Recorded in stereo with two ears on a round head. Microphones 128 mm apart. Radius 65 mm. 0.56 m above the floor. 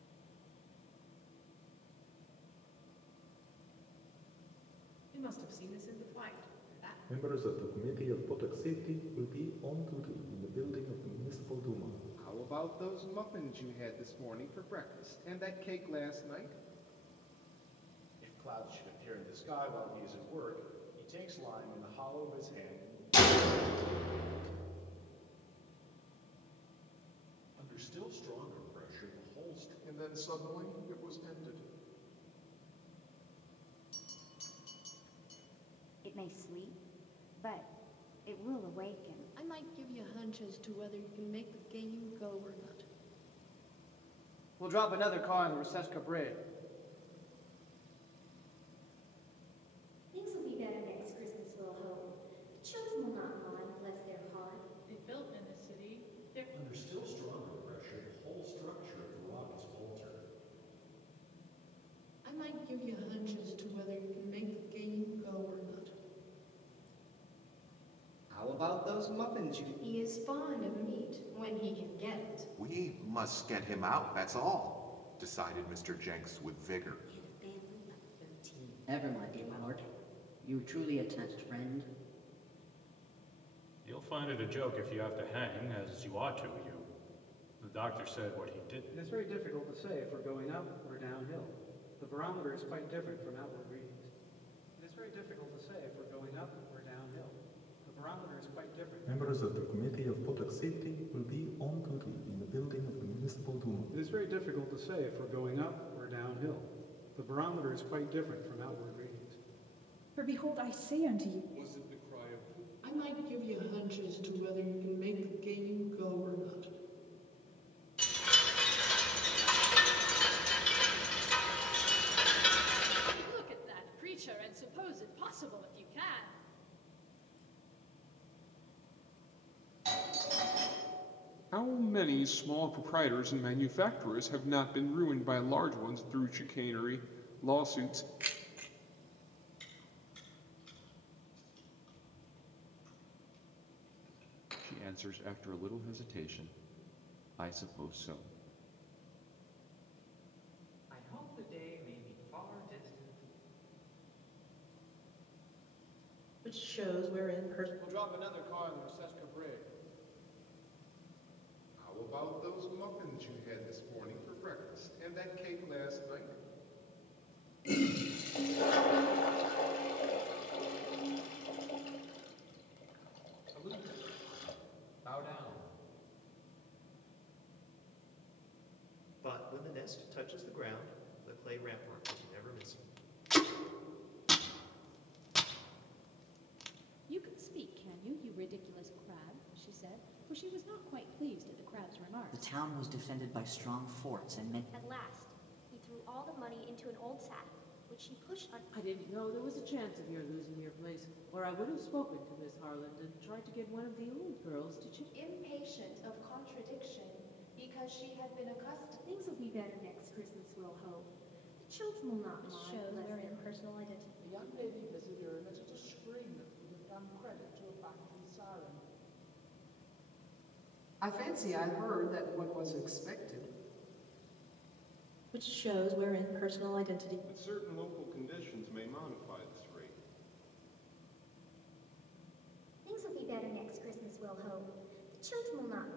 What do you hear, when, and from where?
5.1 s a woman speaking: 75° left (ahead or behind), 4.5 m; by 7.0 s 55° left (ahead or behind), 4 m
7.1 s a man speaking: 15° right (ahead or behind), 1.4 m
12.2 s a man speaking: 15° left (ahead or behind), 0.9 m
18.2 s a man speaking: 30° right (ahead or behind), 2.5 m
23.1 s a door slam: 30° left (ahead or behind), 3.5 m
27.6 s a man speaking: 35° right (ahead or behind), 2.5 m
29.8 s a woman speaking: 35° left (ahead or behind), 4 m
33.9 s a bell: 40° left (ahead or behind), 3 m
36.0 s a woman speaking: 20° left (ahead or behind), 0.8 m
39.4 s a woman speaking: 5° left (ahead or behind), 1.2 m
44.6 s a man speaking: 15° left (ahead or behind), 0.9 m
50.1 s a woman speaking: 40° right (ahead or behind), 7 m
54.9 s a woman speaking: 60° left (ahead or behind), 3 m
56.5 s a man speaking: 50° right (ahead or behind), 5.5 m
62.2 s a woman speaking: 75° right (ahead or behind), 5 m
68.3 s a man speaking: 45° right (ahead or behind), 2 m
69.8 s a woman speaking: 10° left (ahead or behind), 5.5 m
72.6 s a man speaking: 20° right (ahead or behind), 1.2 m
77.0 s a woman speaking: 55° left (ahead or behind), 3 m
78.9 s a man speaking: 25° right (ahead or behind), 1.3 m
83.8 s a man speaking: 5° right (ahead or behind), 2.5 m
88.9 s a man speaking: 15° left (ahead or behind), 1.6 m
94.8 s a man speaking: 40° left (ahead or behind), 3 m
99.1 s a man speaking: 25° left (ahead or behind), 3 m
103.9 s a man speaking: 30° right (ahead or behind), 1.0 m
110.2 s a woman speaking: 35° right (ahead or behind), 1.1 m
111.5 s a man speaking: 60° right (ahead or behind), 2.5 m
112.8 s a woman speaking: 80° right, 5 m
118.0 s a chime: 10° left (ahead or behind), 4.5 m
123.2 s a woman speaking: 50° right (ahead or behind), 1.0 m
129.8 s a doorbell: 45° right (ahead or behind), 3 m
131.5 s a man speaking: 20° left (ahead or behind), 0.7 m
138.2 s keys jangling: 15° right (ahead or behind), 0.8 m
139.6 s chewing: 5° left (ahead or behind), 6 m
144.6 s a man speaking: 15° right (ahead or behind), 0.6 m
150.9 s a man speaking: 10° left (ahead or behind), 3.5 m
156.4 s a woman speaking: centre (ahead or behind), 3 m
157.8 s a man speaking: 50° right (ahead or behind), 1.9 m
161.8 s a man speaking: 80° left, 5 m
167.7 s a toilet flushing: 60° left (ahead or behind), 1.1 m
173.5 s a man speaking: 15° left (ahead or behind), 3 m
179.2 s a man speaking: 60° left (ahead or behind), 1.8 m
182.1 s tape being pulled: centre (ahead or behind), 0.9 m
187.1 s a woman speaking: 40° right (ahead or behind), 0.9 m
192.3 s a man speaking: 25° right (ahead or behind), 1.0 m
194.7 s a woman speaking: centre (ahead or behind), 1.6 m
198.7 s a woman speaking: 25° left (ahead or behind), 0.8 m
205.1 s a woman speaking: 55° left (ahead or behind), 4 m
209.1 s a woman speaking: 15° right (ahead or behind), 1.3 m
212.4 s a woman speaking: 35° left (ahead or behind), 1.4 m
214.2 s a woman speaking: 25° right (ahead or behind), 2.5 m
221.0 s a woman speaking: 5° right (ahead or behind), 4 m
225.3 s a woman speaking: 40° right (ahead or behind), 1.5 m
227.3 s a man speaking: 15° left (ahead or behind), 1.5 m
232.8 s a woman speaking: 25° right (ahead or behind), 2.5 m